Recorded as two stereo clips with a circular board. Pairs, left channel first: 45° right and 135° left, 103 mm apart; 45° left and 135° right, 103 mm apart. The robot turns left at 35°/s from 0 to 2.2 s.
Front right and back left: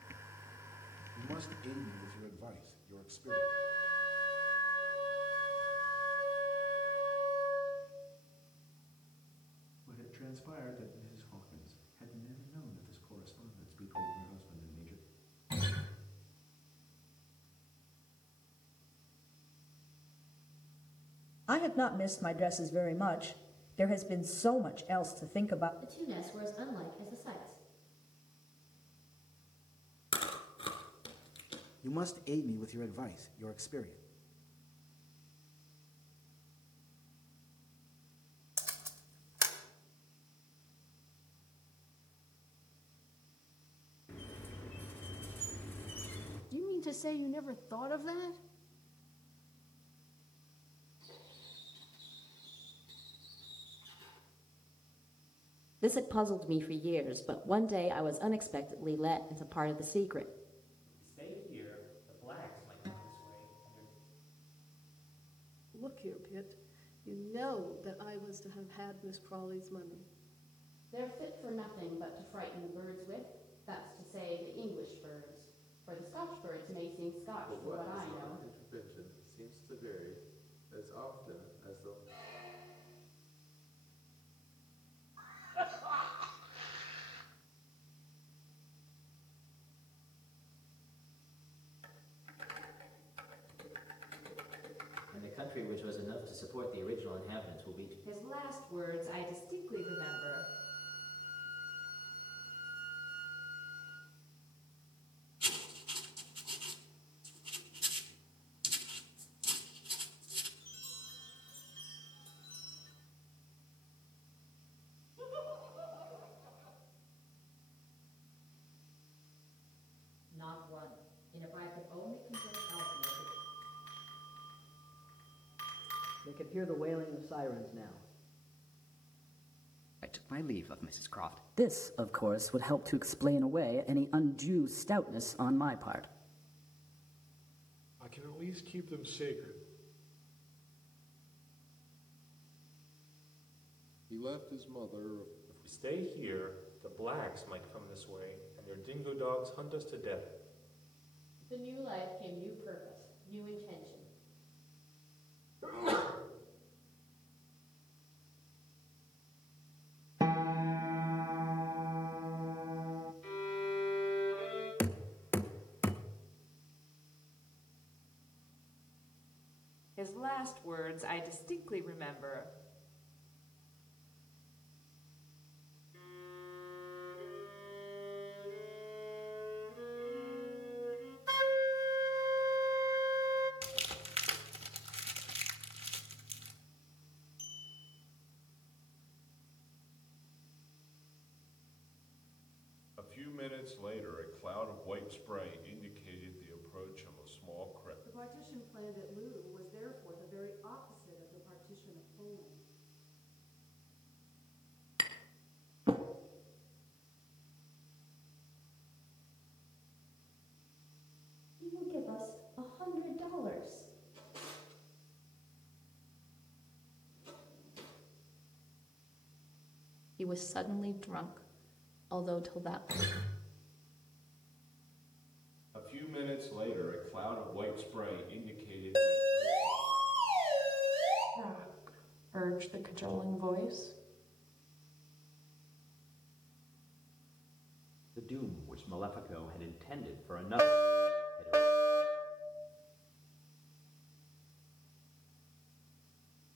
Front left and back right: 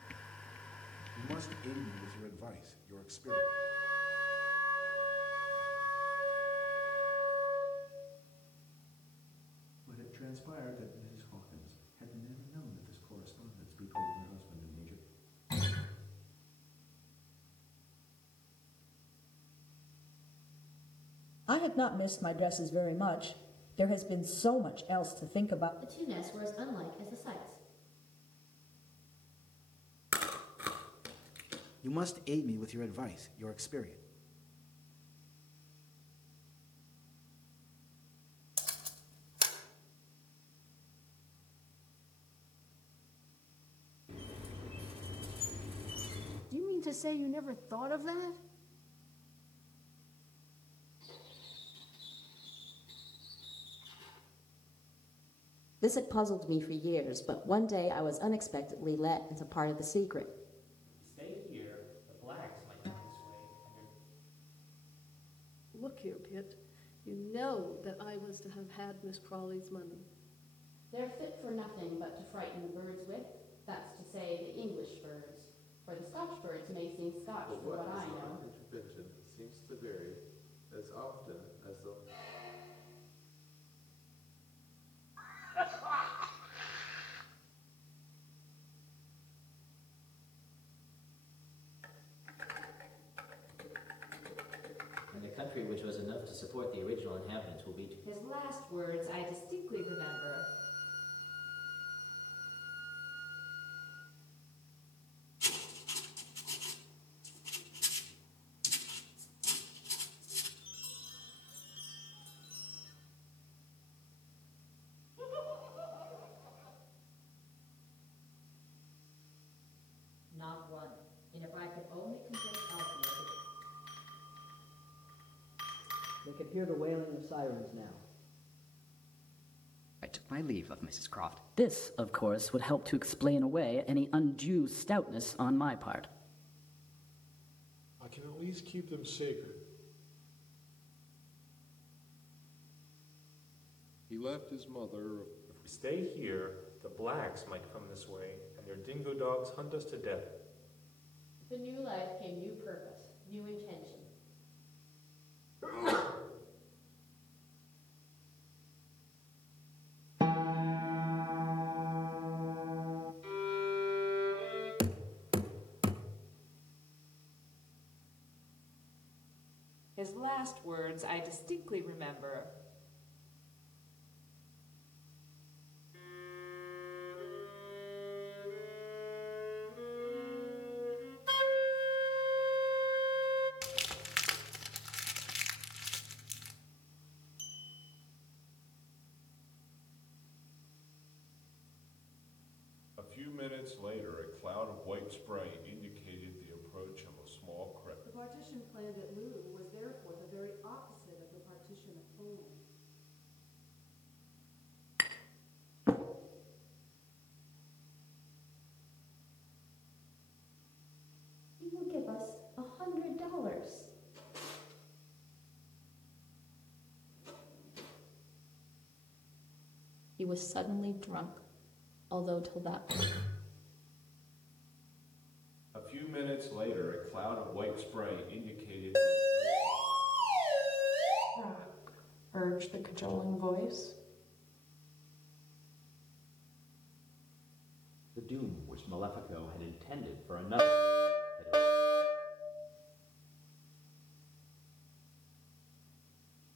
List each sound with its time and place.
1.1 s a man speaking: 175° left, 1.9 m; by 3.5 s 140° left, 1.9 m
3.3 s a flute: 85° right, 5 m
9.9 s a man speaking: 140° right, 5 m
13.9 s a piano: 115° left, 1.9 m
15.5 s a guitar: 100° left, 3.5 m
21.5 s a woman speaking: 35° left, 0.7 m
25.8 s a woman speaking: 175° left, 9 m
30.1 s chewing: 70° right, 2.5 m
31.8 s a man speaking: 45° right, 0.7 m
38.6 s a camera shutter: 160° right, 1.4 m
44.1 s a squeak: 115° right, 2.5 m
46.5 s a woman speaking: 85° right, 0.7 m
51.0 s cutlery clinking: 175° left, 8 m
55.8 s a woman speaking: 75° left, 0.8 m
60.9 s a man speaking: 115° right, 3.5 m
62.9 s a guitar: 95° left, 4 m
65.7 s a woman speaking: 105° left, 1.2 m
70.9 s a woman speaking: 170° right, 3.5 m
77.5 s a man speaking: 175° left, 7 m
82.1 s a squeak: 170° left, 6 m
85.2 s a cough: 155° left, 1.3 m
91.8 s typing on a keyboard: 160° left, 2.5 m
95.1 s a man speaking: 165° right, 6 m
98.0 s a woman speaking: 175° right, 7.5 m
99.8 s a violin: 150° right, 7.5 m
105.4 s writing: 105° left, 1.6 m
110.6 s a chime: 160° left, 6 m
115.2 s laughter: 155° left, 7 m
120.3 s a woman speaking: 175° right, 7.5 m
122.3 s a doorbell: 105° right, 7 m
126.2 s a man speaking: 145° right, 1.4 m
130.0 s a man speaking: 80° right, 0.7 m
131.6 s a man speaking: 120° left, 0.5 m
138.0 s a man speaking: 150° right, 1.9 m
144.1 s a man speaking: 145° left, 1.0 m
145.5 s a man speaking: 165° left, 2.5 m
151.4 s a woman speaking: 150° left, 4.5 m
155.6 s a sneeze: 135° left, 2.5 m
160.2 s a piano: 175° right, 0.7 m
163.2 s a violin: 120° right, 8 m
164.8 s knocking: 110° right, 0.7 m
170.0 s a woman speaking: 115° right, 1.7 m
175.9 s a violin: 145° left, 8 m
181.3 s a flute: 170° right, 1.0 m
183.6 s crumpling: 140° left, 1.4 m
187.4 s a clink: 120° left, 5 m
193.0 s a man speaking: 125° right, 2.5 m
198.1 s a woman speaking: 160° right, 6.5 m
205.0 s tapping: 160° left, 1.3 m
211.6 s a woman speaking: 150° left, 4 m
214.1 s a drawer: 165° left, 8.5 m
220.2 s a woman speaking: 130° right, 1.4 m
222.9 s a guitar: 165° right, 2.0 m
225.7 s a man speaking: 160° left, 5 m
228.9 s a siren: 165° left, 3 m; by 231.2 s 150° left, 5 m
231.3 s a woman speaking: 95° left, 3 m
238.2 s a man speaking: 140° right, 1.6 m
240.6 s a fire alarm: 170° right, 3 m